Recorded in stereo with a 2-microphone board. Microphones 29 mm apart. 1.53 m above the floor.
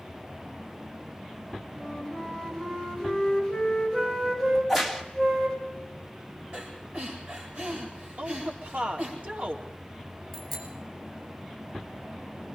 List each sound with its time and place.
1.8 s a flute: 5° left (ahead or behind), 6.5 m
4.5 s a crack: 5° right (ahead or behind), 2.5 m
6.5 s breathing: 45° right (ahead or behind), 8.5 m
8.2 s a woman speaking: 60° right (ahead or behind), 4 m
10.3 s a bicycle bell: 5° right (ahead or behind), 6.5 m